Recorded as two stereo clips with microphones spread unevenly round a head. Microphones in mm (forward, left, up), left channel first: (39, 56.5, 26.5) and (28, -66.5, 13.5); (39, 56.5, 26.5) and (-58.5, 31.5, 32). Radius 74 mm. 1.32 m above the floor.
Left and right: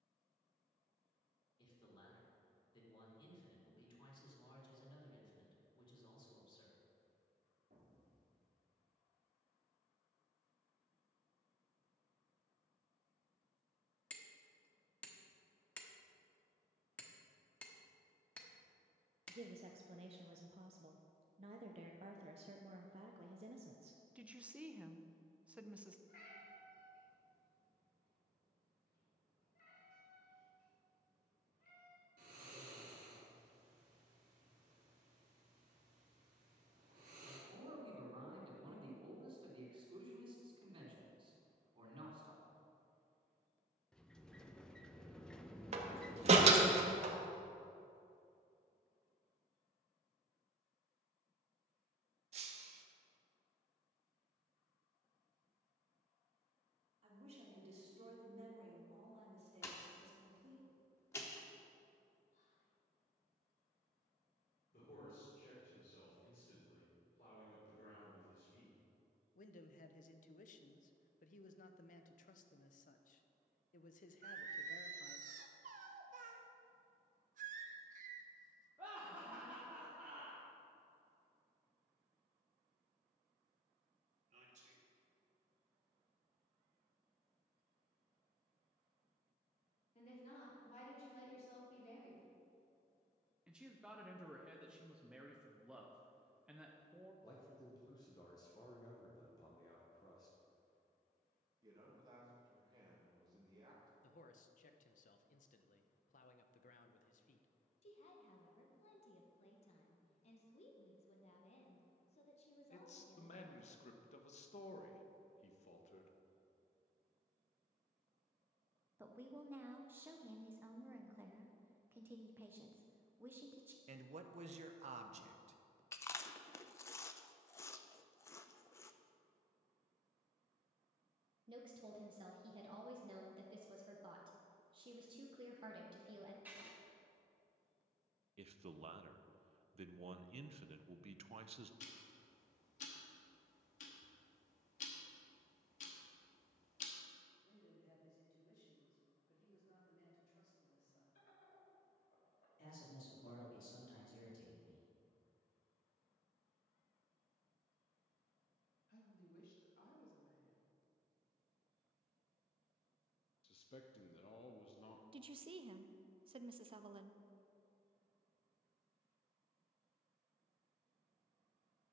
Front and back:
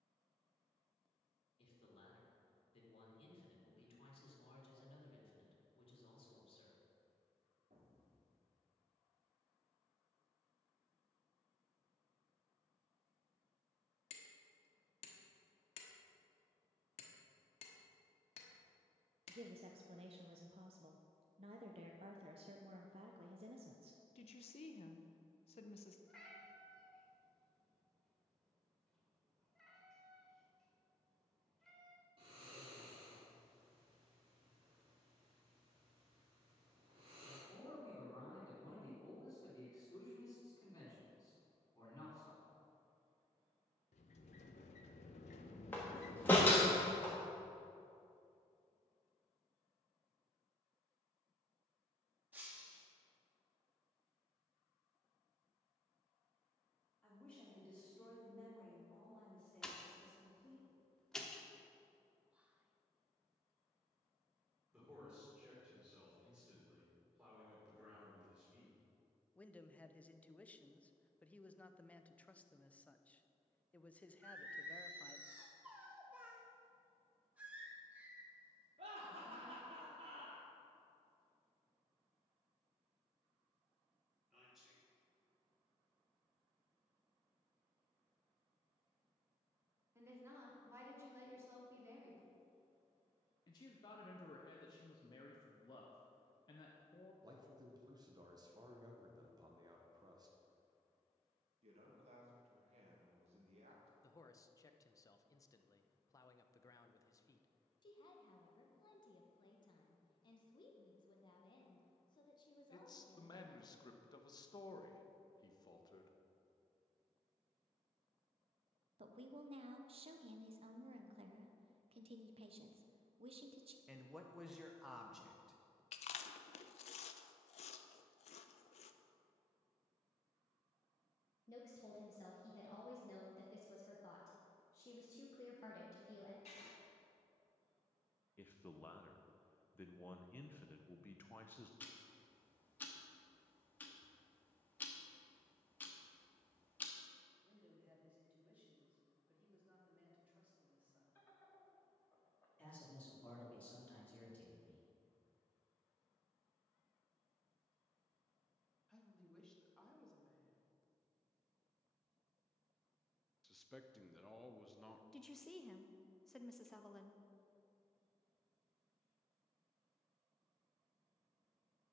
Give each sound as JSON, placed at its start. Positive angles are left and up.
{"t": 1.6, "sound": "a man speaking", "azimuth_deg": 35, "distance_m": 3.0}
{"t": 7.7, "sound": "an explosion", "azimuth_deg": -135, "distance_m": 2.0}
{"t": 14.1, "sound": "hammering", "azimuth_deg": 10, "distance_m": 1.2}
{"t": 19.3, "sound": "a woman speaking", "azimuth_deg": -135, "distance_m": 0.6}
{"t": 24.1, "sound": "a woman speaking", "azimuth_deg": -15, "distance_m": 0.8}
{"t": 26.1, "sound": "a cat meowing", "azimuth_deg": 100, "distance_m": 2.0}
{"t": 32.2, "sound": "snoring", "azimuth_deg": -115, "distance_m": 3.0}
{"t": 37.5, "sound": "a man speaking", "azimuth_deg": -55, "distance_m": 3.5}
{"t": 43.9, "sound": "a sliding door", "azimuth_deg": 0, "distance_m": 0.7}
{"t": 45.7, "sound": "a door slam", "azimuth_deg": -65, "distance_m": 1.2}
{"t": 52.3, "sound": "breaking glass", "azimuth_deg": -100, "distance_m": 0.9}
{"t": 57.0, "sound": "a woman speaking", "azimuth_deg": -70, "distance_m": 3.0}
{"t": 59.6, "sound": "a pop", "azimuth_deg": 100, "distance_m": 0.9}
{"t": 62.3, "sound": "whispering", "azimuth_deg": 115, "distance_m": 0.5}
{"t": 64.7, "sound": "a man speaking", "azimuth_deg": 115, "distance_m": 3.5}
{"t": 69.3, "sound": "a man speaking", "azimuth_deg": 85, "distance_m": 0.8}
{"t": 74.2, "sound": "singing", "azimuth_deg": -85, "distance_m": 0.9}
{"t": 78.8, "sound": "laughter", "azimuth_deg": -175, "distance_m": 2.5}
{"t": 84.3, "sound": "a man speaking", "azimuth_deg": -80, "distance_m": 3.0}
{"t": 90.0, "sound": "a woman speaking", "azimuth_deg": 130, "distance_m": 3.0}
{"t": 93.5, "sound": "a man speaking", "azimuth_deg": -20, "distance_m": 0.8}
{"t": 97.2, "sound": "a man speaking", "azimuth_deg": 150, "distance_m": 1.1}
{"t": 101.6, "sound": "a man speaking", "azimuth_deg": -155, "distance_m": 2.0}
{"t": 104.0, "sound": "a man speaking", "azimuth_deg": 70, "distance_m": 0.8}
{"t": 107.8, "sound": "a woman speaking", "azimuth_deg": 50, "distance_m": 1.1}
{"t": 112.7, "sound": "a man speaking", "azimuth_deg": 60, "distance_m": 1.1}
{"t": 119.0, "sound": "a woman speaking", "azimuth_deg": -165, "distance_m": 0.9}
{"t": 123.9, "sound": "a man speaking", "azimuth_deg": -80, "distance_m": 0.7}
{"t": 125.9, "sound": "chewing", "azimuth_deg": 20, "distance_m": 0.5}
{"t": 131.5, "sound": "a woman speaking", "azimuth_deg": -50, "distance_m": 1.0}
{"t": 136.4, "sound": "writing", "azimuth_deg": -20, "distance_m": 1.8}
{"t": 138.4, "sound": "a man speaking", "azimuth_deg": -60, "distance_m": 0.6}
{"t": 141.8, "sound": "ticking", "azimuth_deg": 85, "distance_m": 1.2}
{"t": 147.4, "sound": "a man speaking", "azimuth_deg": 120, "distance_m": 3.5}
{"t": 151.2, "sound": "laughter", "azimuth_deg": 80, "distance_m": 3.5}
{"t": 152.6, "sound": "a man speaking", "azimuth_deg": 90, "distance_m": 4.0}
{"t": 158.9, "sound": "a woman speaking", "azimuth_deg": 100, "distance_m": 1.5}
{"t": 163.4, "sound": "a man speaking", "azimuth_deg": 100, "distance_m": 0.6}
{"t": 165.1, "sound": "a woman speaking", "azimuth_deg": -70, "distance_m": 0.6}